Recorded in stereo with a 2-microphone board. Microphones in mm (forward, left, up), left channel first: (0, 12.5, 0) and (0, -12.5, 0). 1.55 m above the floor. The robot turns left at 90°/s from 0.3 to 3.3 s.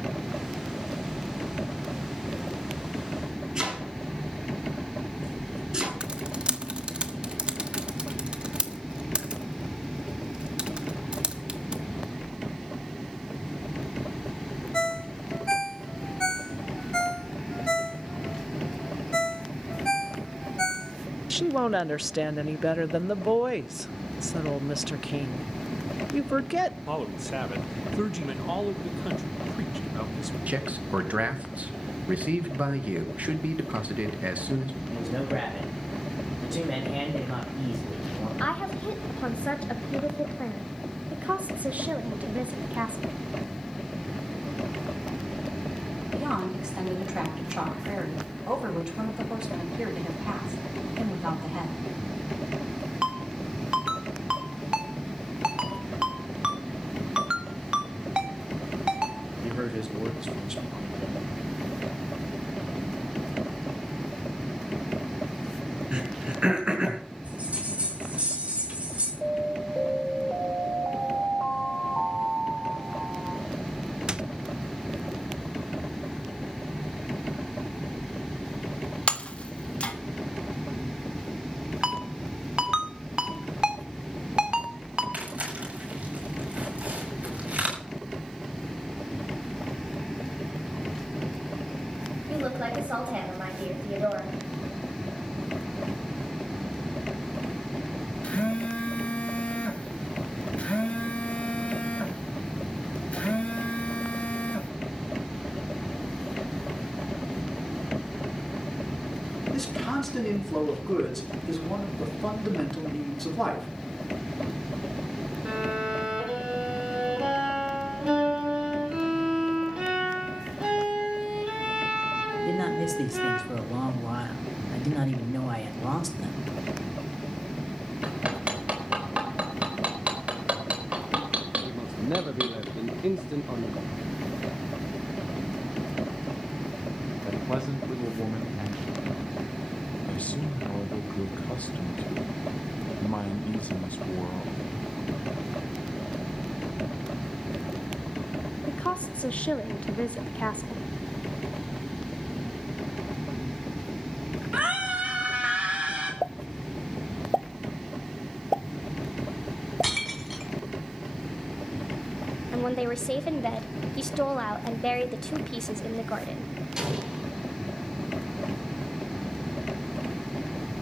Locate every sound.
3.5 s chopping: 30° right (ahead or behind), 7.5 m
6.0 s typing on a keyboard: 45° right (ahead or behind), 1.3 m
14.7 s a ringtone: 35° left (ahead or behind), 1.1 m
21.3 s a woman speaking: 10° right (ahead or behind), 0.5 m
26.9 s a man speaking: 10° right (ahead or behind), 1.8 m
30.5 s a man speaking: 75° right (ahead or behind), 1.9 m
34.9 s a man speaking: 10° right (ahead or behind), 4 m
38.4 s a woman speaking: 60° left (ahead or behind), 2.5 m
41.1 s a woman speaking: 85° right, 1.8 m
46.1 s a woman speaking: 40° right (ahead or behind), 8 m
53.0 s a ringtone: 40° right (ahead or behind), 2 m
59.4 s a man speaking: 25° right (ahead or behind), 2.5 m
65.9 s throat clearing: 45° right (ahead or behind), 5 m
67.2 s a bell: 65° right (ahead or behind), 7.5 m
69.2 s an alarm: 20° right (ahead or behind), 5.5 m
74.1 s a squeak: 35° right (ahead or behind), 0.6 m
79.1 s breaking glass: 55° left (ahead or behind), 1.5 m
81.8 s a ringtone: 40° right (ahead or behind), 2 m
85.1 s tearing paper: 85° right, 7.5 m
92.3 s a woman speaking: 65° right (ahead or behind), 8 m
98.2 s a phone buzzing: 65° left (ahead or behind), 2.5 m
109.5 s a man speaking: 10° left (ahead or behind), 4 m
115.5 s a violin: 40° right (ahead or behind), 9 m
122.4 s a man speaking: centre (ahead or behind), 3 m
128.0 s hammering: 60° right (ahead or behind), 4.5 m
131.6 s a man speaking: 45° right (ahead or behind), 1.0 m
137.2 s a man speaking: 25° right (ahead or behind), 1.2 m
140.1 s a man speaking: 80° left, 1.3 m
148.7 s a woman speaking: 60° left (ahead or behind), 1.2 m
154.5 s a scream: 70° right (ahead or behind), 7.5 m
156.2 s a pop: 10° left (ahead or behind), 0.5 m
159.8 s breaking glass: centre (ahead or behind), 1.8 m
162.5 s a woman speaking: 25° left (ahead or behind), 1.0 m
166.8 s an explosion: 25° right (ahead or behind), 7 m